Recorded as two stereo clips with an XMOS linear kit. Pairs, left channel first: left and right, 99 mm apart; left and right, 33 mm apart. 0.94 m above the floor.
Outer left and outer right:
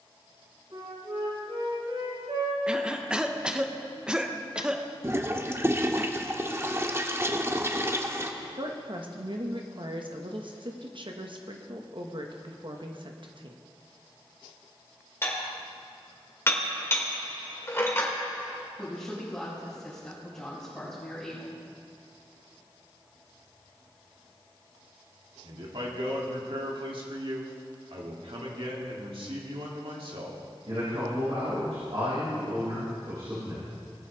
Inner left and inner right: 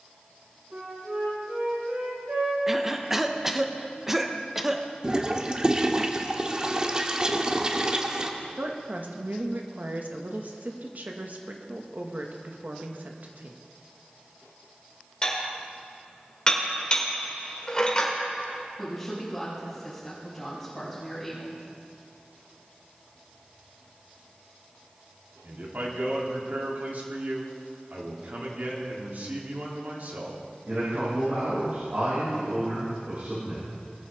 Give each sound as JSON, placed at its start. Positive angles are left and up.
{"t": 0.7, "sound": "a flute", "side_deg": -70, "distance_m": 5.0}
{"t": 2.7, "sound": "a cough", "side_deg": -10, "distance_m": 0.8}
{"t": 5.0, "sound": "a toilet flushing", "side_deg": -25, "distance_m": 0.7}
{"t": 8.6, "sound": "a woman speaking", "side_deg": -55, "distance_m": 1.2}
{"t": 15.2, "sound": "dishes clattering", "side_deg": 25, "distance_m": 2.0}
{"t": 18.8, "sound": "a woman speaking", "side_deg": 5, "distance_m": 4.0}
{"t": 25.4, "sound": "a man speaking", "side_deg": -60, "distance_m": 2.0}
{"t": 30.7, "sound": "a man speaking", "side_deg": -70, "distance_m": 5.0}